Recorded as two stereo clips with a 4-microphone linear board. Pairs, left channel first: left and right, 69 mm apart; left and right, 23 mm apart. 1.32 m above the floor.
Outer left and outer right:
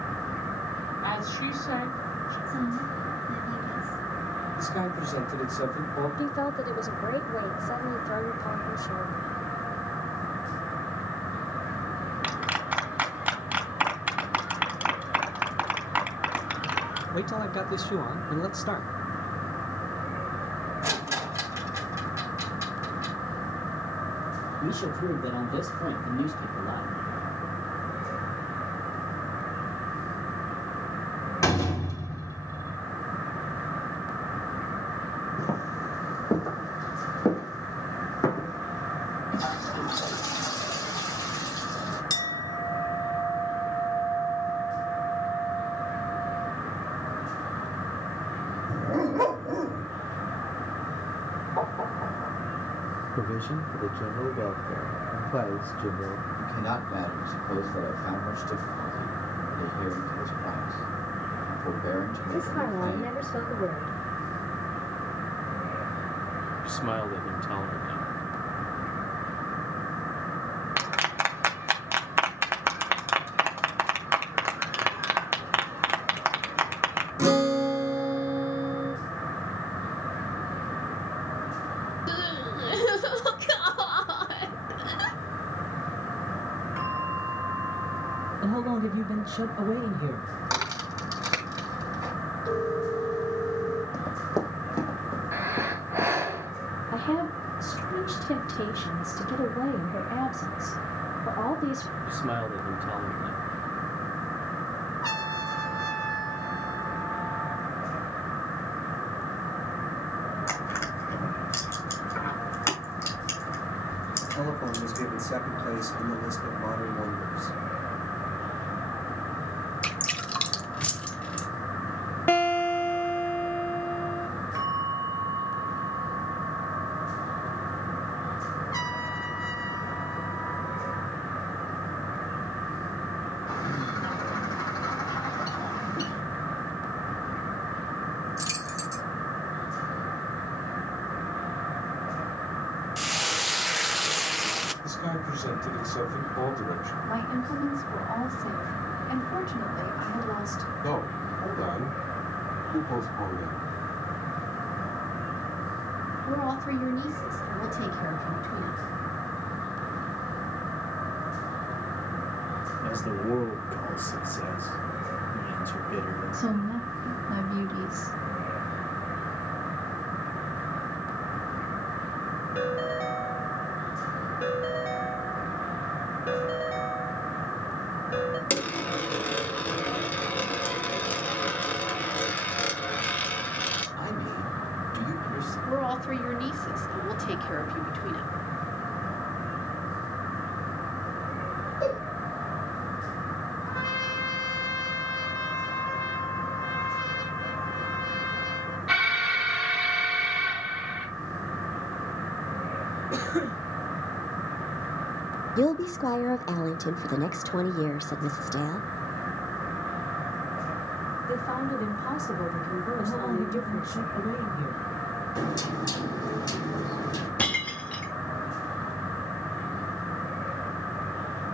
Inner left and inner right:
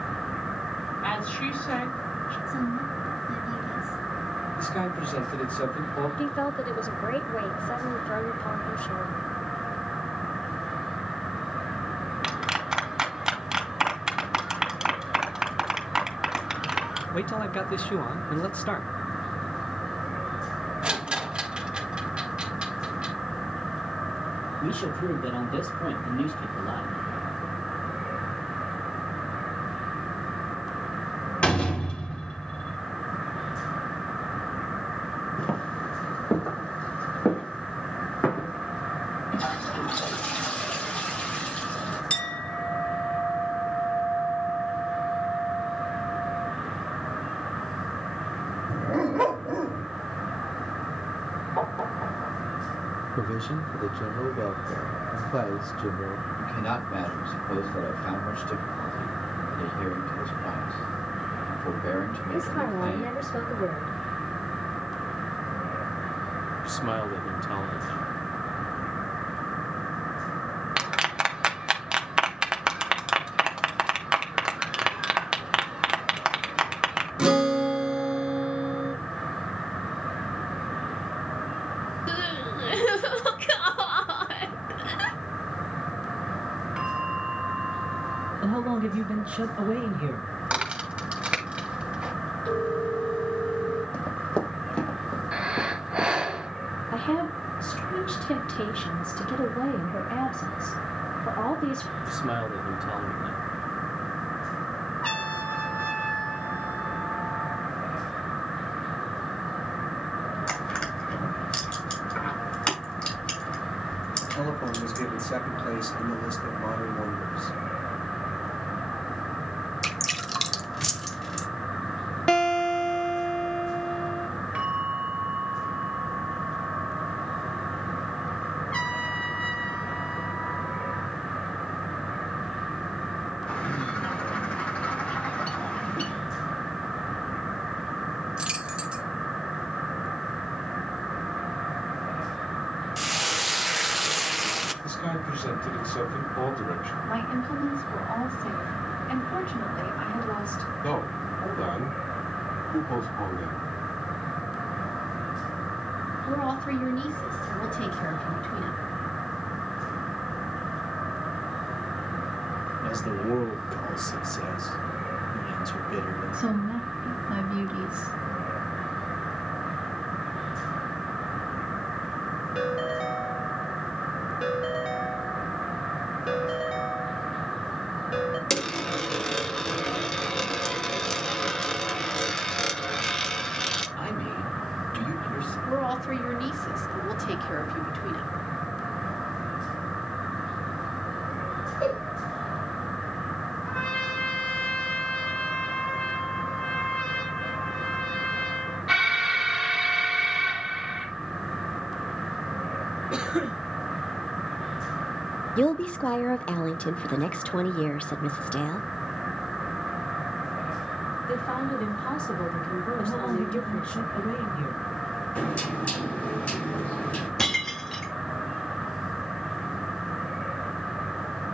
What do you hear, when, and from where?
1.0 s a woman speaking: 80° left, 6.5 m
2.5 s a woman speaking: 35° right (ahead or behind), 2 m
4.6 s a man speaking: 75° left (ahead or behind), 4 m
6.2 s a woman speaking: 65° left (ahead or behind), 0.6 m
12.2 s a clap: 25° right (ahead or behind), 2.5 m
17.1 s a man speaking: 75° left (ahead or behind), 0.6 m
20.8 s a rattle: 45° right (ahead or behind), 1.3 m
24.6 s a man speaking: 85° left, 3 m
31.4 s a door slam: 60° left (ahead or behind), 2 m
35.4 s footsteps: 55° left (ahead or behind), 2 m; by 39.2 s 75° left (ahead or behind), 6.5 m
39.3 s a toilet flushing: 80° left, 4 m
42.1 s a clink: 80° left, 2.5 m
48.7 s a dog barking: 55° right (ahead or behind), 2.0 m
51.6 s tapping: 85° left, 6.5 m
53.2 s a man speaking: 30° left (ahead or behind), 0.6 m
56.4 s a man speaking: 70° left (ahead or behind), 4 m
62.3 s a woman speaking: 20° left (ahead or behind), 1.3 m
66.6 s a man speaking: 15° left (ahead or behind), 0.6 m
70.8 s a clap: 40° right (ahead or behind), 0.9 m
77.2 s a guitar: 45° right (ahead or behind), 1.1 m
82.1 s crying: 85° left, 0.7 m
86.8 s a bell: 40° right (ahead or behind), 2 m
88.4 s a man speaking: 70° right (ahead or behind), 1.1 m
90.4 s a crack: 65° right (ahead or behind), 1.7 m
92.5 s a phone ringing: 65° left (ahead or behind), 5.5 m
93.9 s running footsteps: 60° left (ahead or behind), 3 m; by 96.1 s 45° left (ahead or behind), 2.5 m
95.3 s breathing: 40° right (ahead or behind), 0.7 m
96.9 s a woman speaking: 55° left (ahead or behind), 0.9 m
102.1 s a man speaking: 25° right (ahead or behind), 0.7 m
105.0 s a trumpet: 85° left, 6 m
110.5 s crushing: 45° left (ahead or behind), 2.5 m
114.2 s a man speaking: 50° left (ahead or behind), 2 m
119.8 s dripping: 15° left (ahead or behind), 0.7 m
122.3 s a guitar: 30° left (ahead or behind), 1.1 m
124.5 s a bell: 60° right (ahead or behind), 0.7 m
128.7 s a trumpet: 75° left (ahead or behind), 4.5 m
133.5 s a bird: 85° left, 2 m
138.4 s keys jangling: 55° right (ahead or behind), 1.0 m
143.0 s frying: centre (ahead or behind), 0.5 m
144.8 s a man speaking: 80° left, 4 m
147.1 s a woman speaking: 80° left, 4 m
150.8 s a man speaking: 80° left, 5 m
156.3 s a woman speaking: 55° left (ahead or behind), 2.5 m
162.8 s a man speaking: 30° left (ahead or behind), 1.5 m
166.3 s a woman speaking: 75° right (ahead or behind), 1.4 m
172.6 s a ringtone: 35° right (ahead or behind), 1.4 m
178.5 s a dropped coin: 25° left (ahead or behind), 0.7 m
184.0 s a man speaking: 75° left (ahead or behind), 4 m
185.7 s a woman speaking: 10° left (ahead or behind), 0.9 m
191.8 s a cowbell: 75° left (ahead or behind), 3.5 m
193.7 s a trumpet: 70° left (ahead or behind), 3 m
198.9 s an alarm: 5° right (ahead or behind), 2.0 m
203.1 s a cough: 40° right (ahead or behind), 1.4 m
205.6 s a woman speaking: 60° left (ahead or behind), 0.5 m
211.3 s a woman speaking: 50° left (ahead or behind), 1.6 m
213.0 s a man speaking: 65° left (ahead or behind), 1.3 m
215.3 s knocking: 85° left, 5.5 m
217.4 s breaking glass: 20° left (ahead or behind), 0.9 m